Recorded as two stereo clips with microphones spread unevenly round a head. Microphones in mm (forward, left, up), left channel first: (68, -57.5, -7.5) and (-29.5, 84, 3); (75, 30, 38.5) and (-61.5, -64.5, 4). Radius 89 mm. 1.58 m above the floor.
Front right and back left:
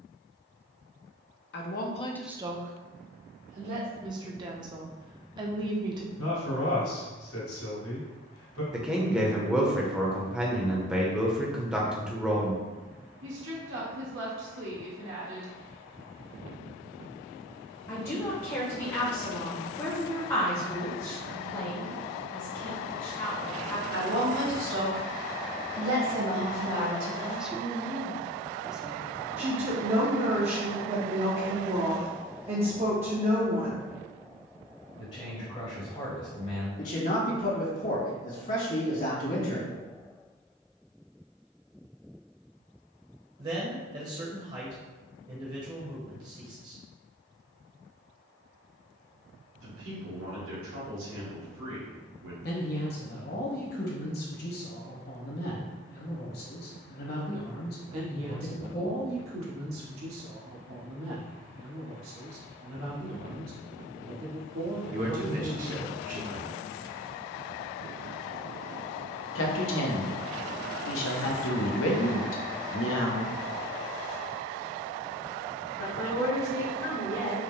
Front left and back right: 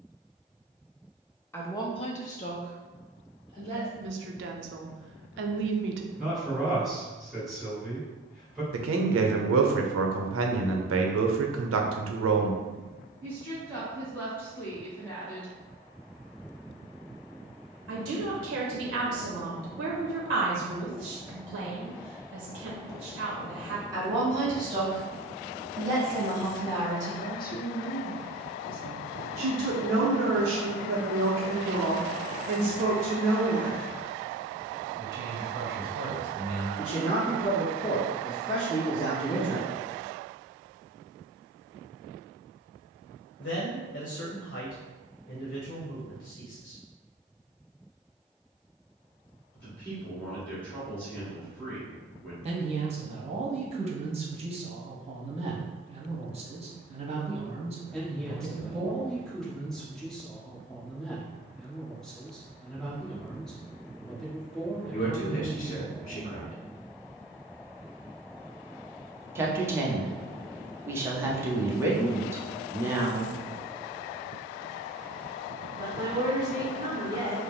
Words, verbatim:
Add one pint of stock, and let the mystery damsel, and leave me to. Not for us, said Sylvie. But The king gave him Wilfrid for a companion and bade Wilfrid conduct him to Rome. He stripped up his left sleeve and added, I do not care to be Absalom. Where were your eyes, wolves? Complain, as Kent shall if I have. Add one pint of stock, and let simmer half an hour until all is well again, he said. She took no nourishment but milk and broth, and spoke to no one. The change in Crusher's heart is demanding. It should not be put with pork, as fresh meat is apt to injure it. Then, at a certain height, individual movement ceases. The people wanted their troubles handled free. When... Then he asked about all the accoutrements which he saw upon the men, and the horses, and about the arms. Then he asked about all the accoutrements which he saw upon the men, and the horses, and about the arms, what they were for. You are too hasty, sir, she cried. Chapter ten. We shall have to regulate now. But my orders ain't come yet.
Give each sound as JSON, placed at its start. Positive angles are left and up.
{"t": 1.5, "sound": "a woman speaking", "azimuth_deg": -35, "distance_m": 0.8}
{"t": 4.0, "sound": "a woman speaking", "azimuth_deg": -165, "distance_m": 0.6}
{"t": 6.2, "sound": "a man speaking", "azimuth_deg": -55, "distance_m": 1.8}
{"t": 8.7, "sound": "a man speaking", "azimuth_deg": -150, "distance_m": 0.7}
{"t": 13.2, "sound": "a woman speaking", "azimuth_deg": 115, "distance_m": 1.5}
{"t": 17.9, "sound": "a woman speaking", "azimuth_deg": -120, "distance_m": 0.8}
{"t": 23.9, "sound": "a woman speaking", "azimuth_deg": 145, "distance_m": 1.9}
{"t": 27.2, "sound": "a woman speaking", "azimuth_deg": 40, "distance_m": 0.6}
{"t": 29.4, "sound": "a woman speaking", "azimuth_deg": 180, "distance_m": 0.6}
{"t": 35.0, "sound": "a man speaking", "azimuth_deg": -110, "distance_m": 0.9}
{"t": 36.8, "sound": "a man speaking", "azimuth_deg": -20, "distance_m": 1.7}
{"t": 43.4, "sound": "a man speaking", "azimuth_deg": 75, "distance_m": 1.0}
{"t": 49.5, "sound": "a man speaking", "azimuth_deg": 115, "distance_m": 1.7}
{"t": 52.4, "sound": "a man speaking", "azimuth_deg": -95, "distance_m": 1.2}
{"t": 57.9, "sound": "a man speaking", "azimuth_deg": 125, "distance_m": 1.4}
{"t": 64.9, "sound": "a man speaking", "azimuth_deg": 80, "distance_m": 0.8}
{"t": 69.3, "sound": "a woman speaking", "azimuth_deg": -65, "distance_m": 0.8}
{"t": 75.8, "sound": "a woman speaking", "azimuth_deg": -75, "distance_m": 1.1}